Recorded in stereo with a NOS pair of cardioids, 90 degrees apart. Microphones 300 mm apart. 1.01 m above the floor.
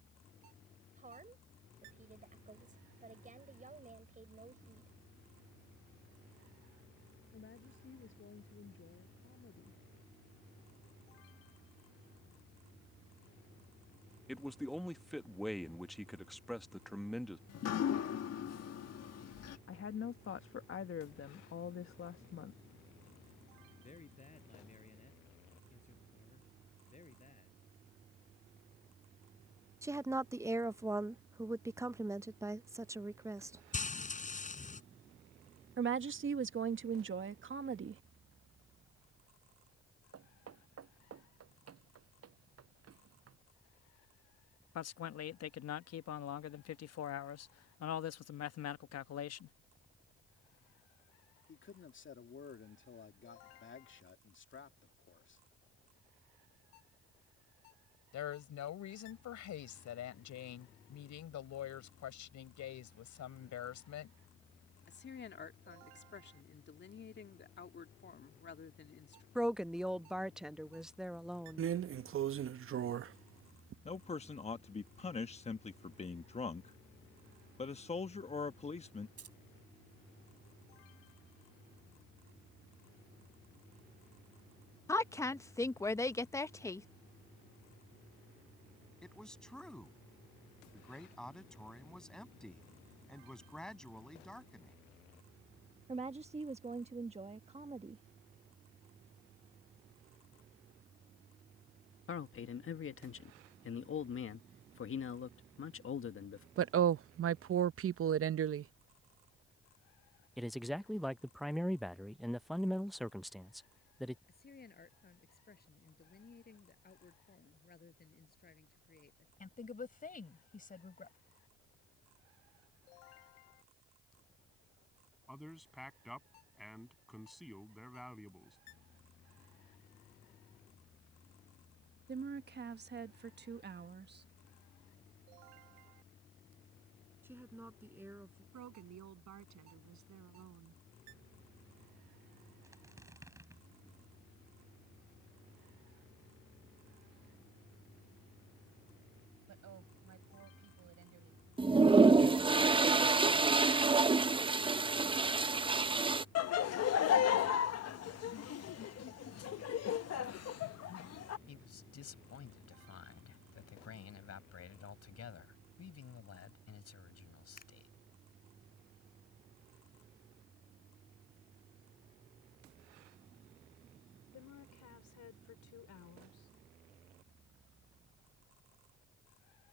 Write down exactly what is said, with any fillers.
Harm? Repeated the echoes, but again the young man paid no heed. Her Majesty was going to enjoy a comedy. It was the only fit way in which he could express the tremendous... I had no thoughts for either of them all this last month. Very bad, my marionette, answered the coroner. Very bad. She had not the air of one who would be complimented by such a request. Her Majesty was going to enjoy a comedy. Consequently, they could not keep on longer than fifty-four hours, and all this was a mathematical calculation. He couldn't have said a word until I got the bag shut and strapped, of course. There is no reason for haste, said Aunt Jane, meeting the lawyer's questioning gaze with some embarrassment. Assyrian art found expression in delineating the outward form rather than in... Brogan, the old bartender, was there alone. In and closing a drawer. No person ought to be punished simply for being drunk, but a soldier or a policeman... I can't think where they get their teeth. It was true. The great auditorium was empty and was gradually darkening. Her Majesty was going to enjoy a comedy. Carl paid him every attention, and the old man, for he now looked much older than before. But oh, my poor people at Enderley. It is exactly like the primary battery in the fundamental circumstance that it... Assyrian art found expression in delineating the outward form rather than in striving to create a... Can't think of a thing, he said regret. Others packed up and concealed their valuables. Simmer a calf's head for two hours. She had not the air of... Brogan, the old bartender, was there alone. But oh, my poor people at Enderley. He was disappointed to find that the grain evaporated altogether, leaving the lead in its original state. Simmer a calf's head for two hours.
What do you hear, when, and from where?
1.0 s a woman speaking: 25° right
7.3 s a woman speaking: 40° left
14.3 s a man speaking: straight ahead
17.5 s dripping: 55° left
19.7 s a woman speaking: 45° left
23.8 s a man speaking: 25° left
29.8 s a woman speaking: 10° right
33.7 s frying: 25° left
35.8 s a woman speaking: 45° right
40.1 s footsteps: 55° right
44.8 s a man speaking: 55° left
51.5 s a man speaking: 40° left
58.1 s a woman speaking: 70° left
64.9 s a woman speaking: 35° left
69.3 s a woman speaking: straight ahead
71.6 s a drawer: 45° right
73.8 s a man speaking: 20° left
79.2 s keys jangling: 55° right
84.9 s a woman speaking: 10° left
89.0 s a man speaking: straight ahead
95.9 s a woman speaking: 20° right
102.1 s a man speaking: 45° left
106.6 s a woman speaking: 50° right
110.4 s a man speaking: straight ahead
114.3 s a woman speaking: 30° left
119.4 s a woman speaking: 30° left
125.3 s a man speaking: straight ahead
132.1 s a woman speaking: 35° right
137.2 s a woman speaking: 5° right
138.5 s a woman speaking: 70° right
142.6 s a squeak: 10° right
149.5 s a woman speaking: 65° right
151.6 s a toilet flushing: 15° right
156.3 s laughter: 60° left
161.5 s a man speaking: 55° left
167.6 s a finger snap: 30° left
174.3 s a woman speaking: 65° left